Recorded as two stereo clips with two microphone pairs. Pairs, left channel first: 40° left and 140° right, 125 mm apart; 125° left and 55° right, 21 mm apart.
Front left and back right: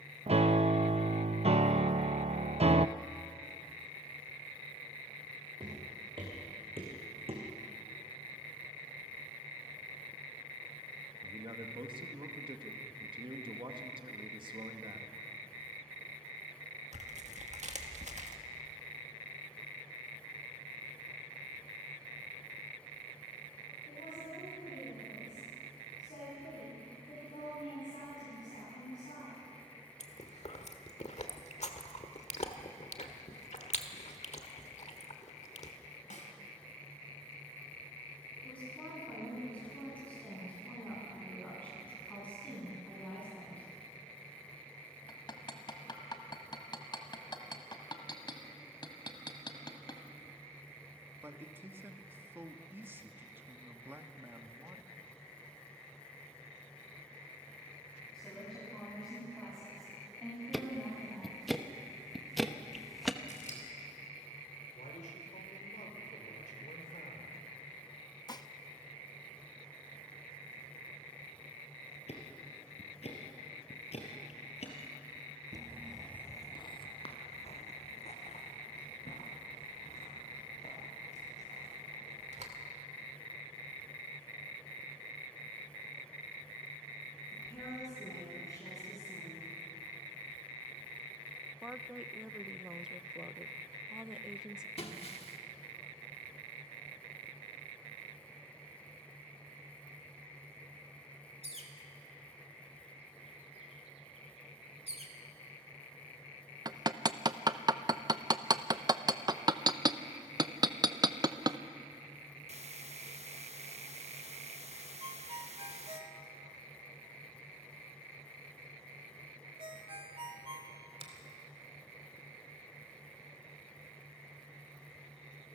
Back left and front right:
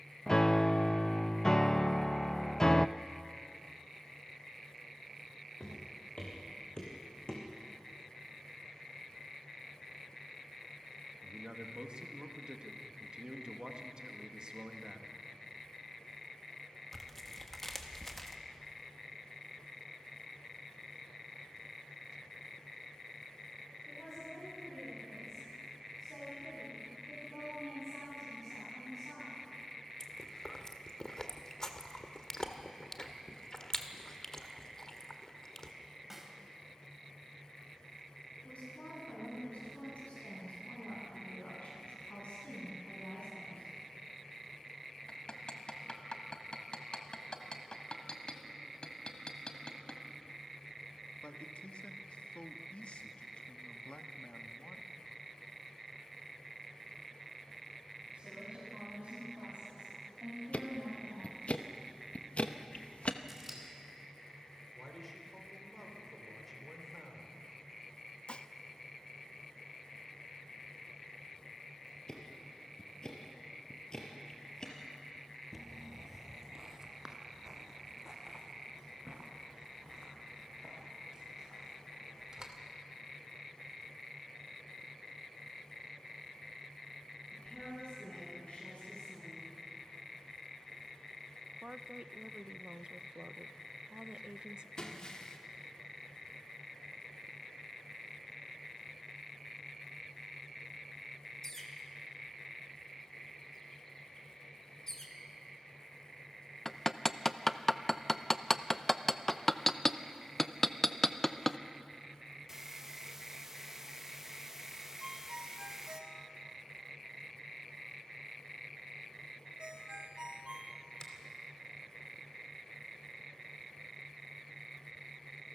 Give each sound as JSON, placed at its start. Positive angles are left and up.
{"t": 0.3, "sound": "a piano", "azimuth_deg": -175, "distance_m": 0.5}
{"t": 5.6, "sound": "footsteps", "azimuth_deg": 165, "distance_m": 5.5}
{"t": 11.2, "sound": "a man speaking", "azimuth_deg": -95, "distance_m": 1.8}
{"t": 16.9, "sound": "tearing paper", "azimuth_deg": -155, "distance_m": 1.5}
{"t": 23.9, "sound": "a woman speaking", "azimuth_deg": 50, "distance_m": 9.0}
{"t": 30.0, "sound": "chewing", "azimuth_deg": 65, "distance_m": 1.4}
{"t": 36.1, "sound": "a snare drum", "azimuth_deg": 25, "distance_m": 2.5}
{"t": 38.4, "sound": "a woman speaking", "azimuth_deg": 115, "distance_m": 9.5}
{"t": 45.1, "sound": "hammering", "azimuth_deg": 85, "distance_m": 1.5}
{"t": 51.2, "sound": "a man speaking", "azimuth_deg": 145, "distance_m": 1.4}
{"t": 58.1, "sound": "a woman speaking", "azimuth_deg": -45, "distance_m": 8.5}
{"t": 60.5, "sound": "ticking", "azimuth_deg": 130, "distance_m": 0.9}
{"t": 63.3, "sound": "scissors", "azimuth_deg": 25, "distance_m": 4.0}
{"t": 64.7, "sound": "a man speaking", "azimuth_deg": 40, "distance_m": 4.0}
{"t": 68.3, "sound": "dishes clattering", "azimuth_deg": 90, "distance_m": 0.5}
{"t": 72.1, "sound": "ticking", "azimuth_deg": 70, "distance_m": 3.5}
{"t": 75.5, "sound": "footsteps", "azimuth_deg": -130, "distance_m": 1.1}
{"t": 82.3, "sound": "a door slam", "azimuth_deg": -115, "distance_m": 2.0}
{"t": 87.3, "sound": "a woman speaking", "azimuth_deg": 100, "distance_m": 9.0}
{"t": 91.6, "sound": "a woman speaking", "azimuth_deg": -60, "distance_m": 0.6}
{"t": 94.8, "sound": "breaking glass", "azimuth_deg": 75, "distance_m": 1.6}
{"t": 101.4, "sound": "a bird", "azimuth_deg": -170, "distance_m": 1.8}
{"t": 106.7, "sound": "hammering", "azimuth_deg": -170, "distance_m": 0.6}
{"t": 112.5, "sound": "a hiss", "azimuth_deg": -125, "distance_m": 1.2}
{"t": 115.0, "sound": "a ringtone", "azimuth_deg": -95, "distance_m": 1.6}
{"t": 121.0, "sound": "a finger snap", "azimuth_deg": 180, "distance_m": 2.5}